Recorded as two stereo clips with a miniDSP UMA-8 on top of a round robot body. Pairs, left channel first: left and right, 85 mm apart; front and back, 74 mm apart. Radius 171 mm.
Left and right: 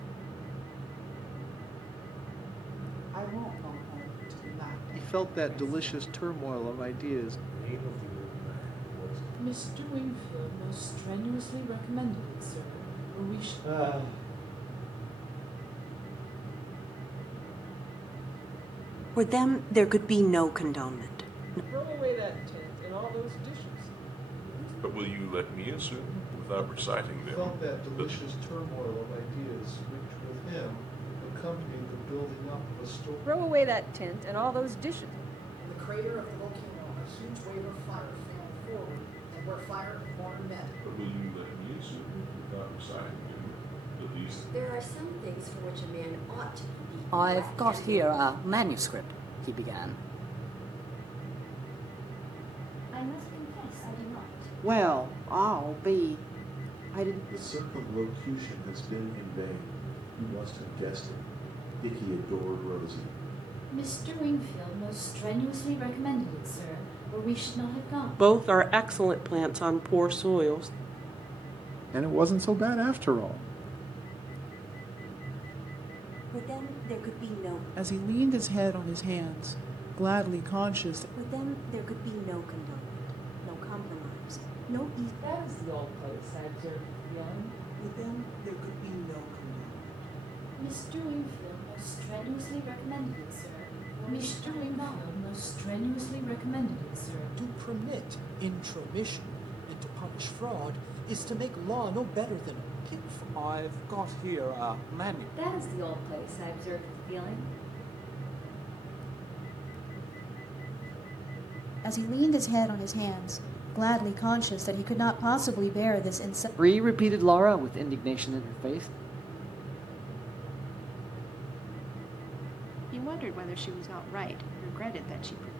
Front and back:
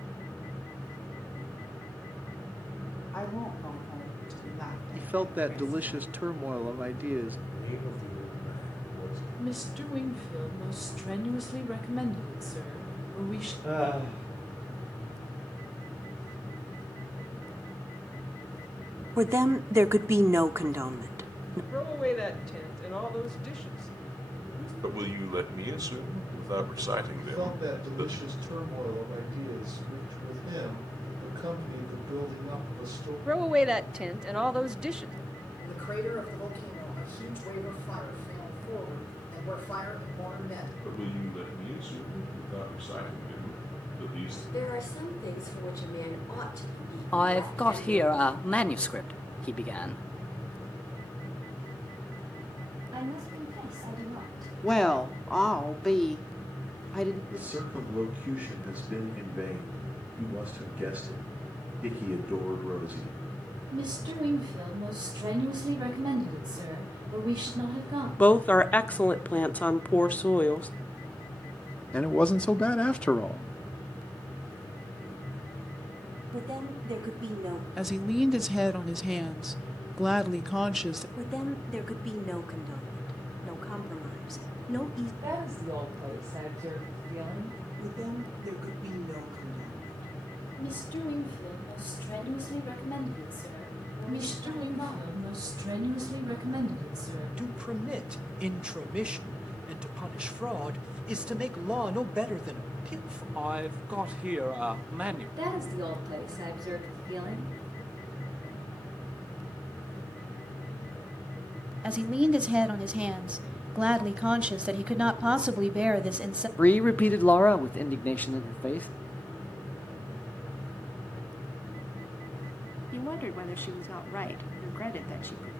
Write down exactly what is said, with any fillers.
I won't come home to that. He felt that delicious turmoil of ideas. Mister Wingfield most strenuously recommended it, sir. Or we should... Uh. For them, there could be no condonement. Throw away that tent and all those dishes. But will you let me assume, without reciting them? He felt that delicious turmoil of ideas, which with him accompanied the building up of a store. Throw away that tent and all those dishes. In the crater of the volcano, a huge wave of fire fell forward, and where fire and water met. But will you let me assume, without reciting them, at least? There are some things for which a man ought to be. I've got here a manuscript, he began. I must confess I did not. Well, I'll be. I didn't. The circumlocution has been in vain. You must have guessed it. Hickey adored Rosie. Mister Wingfield most strenuously recommended it, sir, or we should not have gone. Both are excellent plants on poor soils. And it wasn't so bad after all. With them, there could be no... As he leaned his head on his hands, gladly conscious... With them, there could be no condonement, no compromise, no... E that is the old place, I observed feeling. With them, there could be no condonement. Mister Wingfield most strenuously recommended it, sir. Mister Wingfield most strenuously recommended it, sir. To permit intromission and to punish fraud is to make law no better than a pitfall. I've got here a manual. That is the old place, I observed with feeling. As he leaned his head on his hands, gladly conscious that he could not possibly bear this inse- Free, repeated Laura with indignation in her face. He wondered whether she was not right, and regretted that she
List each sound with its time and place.
3.1 s a woman speaking: 70° right, 3.5 m; by 5.9 s 95° right, 5 m
4.9 s a man speaking: 150° left, 0.9 m
7.5 s a man speaking: 45° right, 2.5 m
9.4 s a woman speaking: 90° right, 2 m
13.6 s laughter: 100° right, 3 m
19.2 s a woman speaking: 170° left, 1.2 m
21.7 s a woman speaking: 80° right, 2 m
24.8 s a man speaking: 155° right, 2.0 m
27.2 s a man speaking: 170° left, 6 m
33.3 s a woman speaking: 110° right, 1.0 m
35.6 s a woman speaking: 65° right, 10 m
40.8 s a man speaking: 80° right, 5 m
44.5 s a woman speaking: 50° right, 6 m
47.1 s a man speaking: 65° right, 1.1 m
52.9 s a woman speaking: 160° right, 4 m
54.6 s a woman speaking: 80° right, 1.4 m
57.3 s a man speaking: 110° right, 4 m
63.7 s a woman speaking: straight behind, 4 m
68.2 s a woman speaking: 30° right, 1.0 m
71.9 s a man speaking: 60° right, 0.9 m
76.3 s a woman speaking: 170° right, 8 m
77.8 s a woman speaking: 100° right, 1.0 m
81.2 s a woman speaking: 85° right, 1.8 m
85.2 s a woman speaking: 140° right, 3 m
87.8 s a woman speaking: 155° right, 7 m
90.6 s a woman speaking: 60° right, 10 m
94.1 s a woman speaking: 165° left, 6.5 m
97.4 s a man speaking: 105° right, 1.6 m
103.3 s a man speaking: 115° right, 1.2 m
105.4 s a woman speaking: 155° right, 6.5 m
111.8 s a woman speaking: 115° left, 1.2 m
116.6 s a man speaking: 35° right, 0.9 m
122.9 s a woman speaking: 20° left, 1.5 m